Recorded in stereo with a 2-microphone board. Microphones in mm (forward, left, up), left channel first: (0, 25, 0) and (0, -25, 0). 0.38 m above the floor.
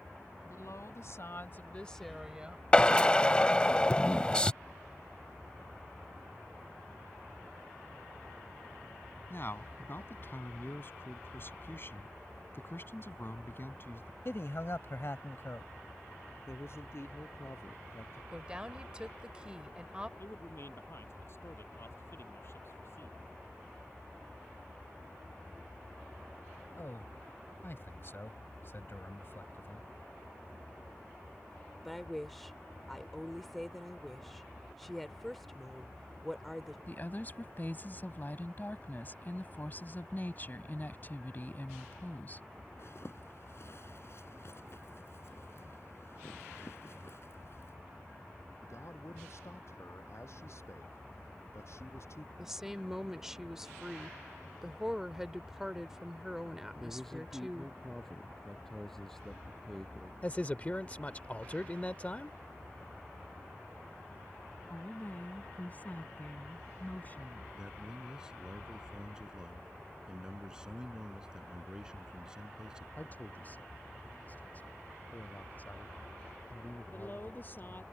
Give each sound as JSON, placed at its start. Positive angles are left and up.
{"t": 0.5, "sound": "a woman speaking", "side_deg": 70}
{"t": 2.7, "sound": "a drill", "side_deg": 20}
{"t": 9.3, "sound": "a man speaking", "side_deg": 45}
{"t": 14.2, "sound": "a man speaking", "side_deg": 55}
{"t": 16.5, "sound": "a man speaking", "side_deg": 55}
{"t": 18.3, "sound": "a woman speaking", "side_deg": -20}
{"t": 20.2, "sound": "a man speaking", "side_deg": 50}
{"t": 26.8, "sound": "a man speaking", "side_deg": 50}
{"t": 31.9, "sound": "a woman speaking", "side_deg": 0}
{"t": 36.9, "sound": "a woman speaking", "side_deg": 35}
{"t": 42.8, "sound": "a zipper", "side_deg": 55}
{"t": 48.6, "sound": "a man speaking", "side_deg": 55}
{"t": 52.4, "sound": "a woman speaking", "side_deg": -10}
{"t": 56.8, "sound": "a man speaking", "side_deg": 5}
{"t": 60.2, "sound": "a man speaking", "side_deg": 25}
{"t": 64.7, "sound": "a woman speaking", "side_deg": 30}
{"t": 67.5, "sound": "a man speaking", "side_deg": -15}
{"t": 73.0, "sound": "a man speaking", "side_deg": 30}
{"t": 76.9, "sound": "a woman speaking", "side_deg": 40}